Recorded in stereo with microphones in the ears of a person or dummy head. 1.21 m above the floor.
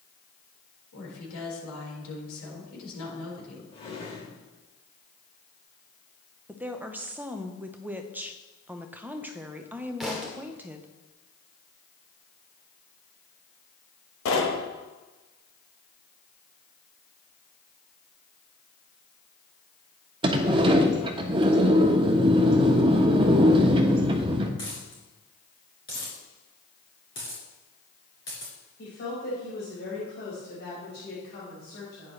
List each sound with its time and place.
0.9 s a woman speaking: 80° left, 4.5 m
3.7 s a drawer: 30° left (ahead or behind), 3 m
6.5 s a woman speaking: 10° right (ahead or behind), 0.8 m
10.0 s a thud: centre (ahead or behind), 1.8 m
14.2 s knocking: 65° left (ahead or behind), 1.7 m
20.2 s a sliding door: 30° right (ahead or behind), 1.0 m
24.6 s a dropped coin: 25° left (ahead or behind), 3 m
28.8 s a woman speaking: 55° left (ahead or behind), 5.5 m